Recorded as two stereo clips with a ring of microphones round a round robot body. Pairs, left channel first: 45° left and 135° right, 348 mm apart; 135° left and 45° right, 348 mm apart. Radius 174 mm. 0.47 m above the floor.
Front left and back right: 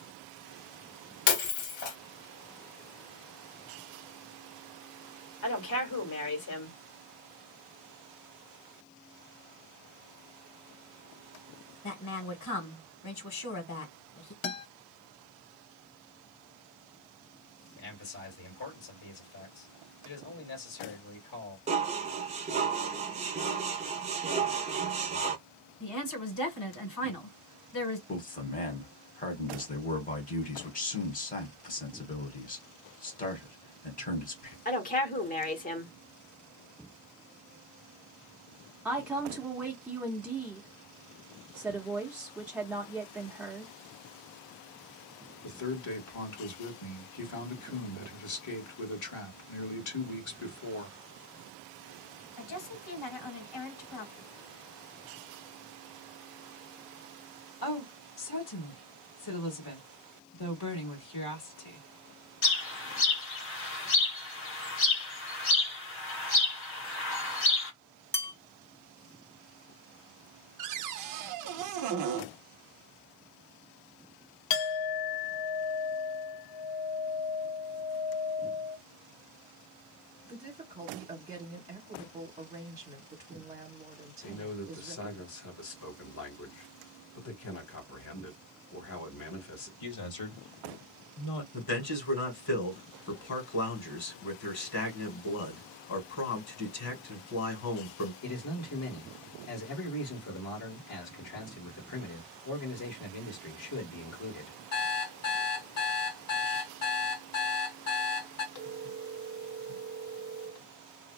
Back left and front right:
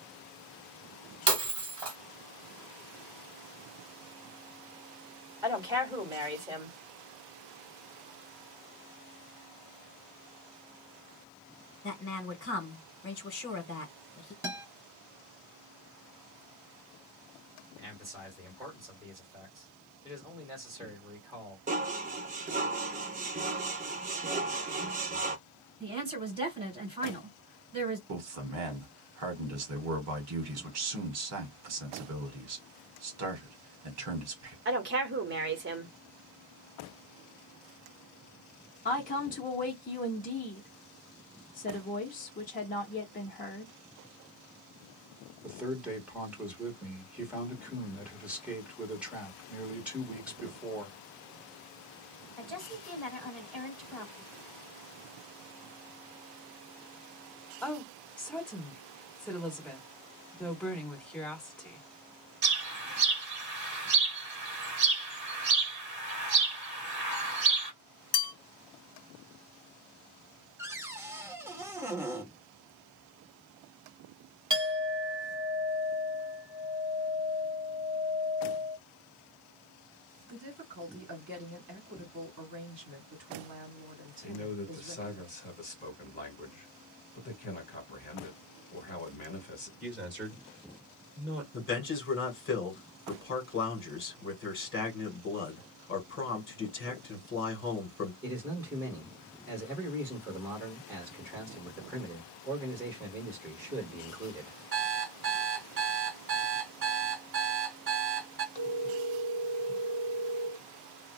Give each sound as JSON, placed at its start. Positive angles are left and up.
{"t": 1.3, "sound": "breaking glass", "azimuth_deg": 30, "distance_m": 1.5}
{"t": 5.4, "sound": "a woman speaking", "azimuth_deg": 30, "distance_m": 1.8}
{"t": 11.8, "sound": "a woman speaking", "azimuth_deg": 80, "distance_m": 1.8}
{"t": 14.4, "sound": "a guitar", "azimuth_deg": 40, "distance_m": 0.7}
{"t": 17.8, "sound": "a man speaking", "azimuth_deg": 30, "distance_m": 1.8}
{"t": 21.7, "sound": "dishes clattering", "azimuth_deg": -85, "distance_m": 0.5}
{"t": 25.8, "sound": "a woman speaking", "azimuth_deg": 25, "distance_m": 2.0}
{"t": 28.1, "sound": "a man speaking", "azimuth_deg": -15, "distance_m": 1.1}
{"t": 34.6, "sound": "a woman speaking", "azimuth_deg": -5, "distance_m": 1.0}
{"t": 38.9, "sound": "a woman speaking", "azimuth_deg": 145, "distance_m": 0.7}
{"t": 45.4, "sound": "a man speaking", "azimuth_deg": 40, "distance_m": 1.3}
{"t": 52.4, "sound": "a woman speaking", "azimuth_deg": 45, "distance_m": 1.7}
{"t": 57.6, "sound": "a woman speaking", "azimuth_deg": 50, "distance_m": 1.4}
{"t": 62.4, "sound": "a bird", "azimuth_deg": 5, "distance_m": 1.1}
{"t": 68.1, "sound": "a bell", "azimuth_deg": 125, "distance_m": 0.6}
{"t": 70.6, "sound": "a cupboard door", "azimuth_deg": -125, "distance_m": 0.6}
{"t": 74.5, "sound": "a clink", "azimuth_deg": 30, "distance_m": 1.1}
{"t": 80.2, "sound": "a woman speaking", "azimuth_deg": -75, "distance_m": 1.6}
{"t": 84.2, "sound": "a man speaking", "azimuth_deg": 75, "distance_m": 1.8}
{"t": 89.8, "sound": "a man speaking", "azimuth_deg": 40, "distance_m": 1.6}
{"t": 91.5, "sound": "a man speaking", "azimuth_deg": 85, "distance_m": 1.6}
{"t": 98.2, "sound": "a man speaking", "azimuth_deg": 35, "distance_m": 1.3}
{"t": 104.7, "sound": "an alarm clock", "azimuth_deg": 5, "distance_m": 1.2}
{"t": 108.5, "sound": "a phone ringing", "azimuth_deg": 65, "distance_m": 1.7}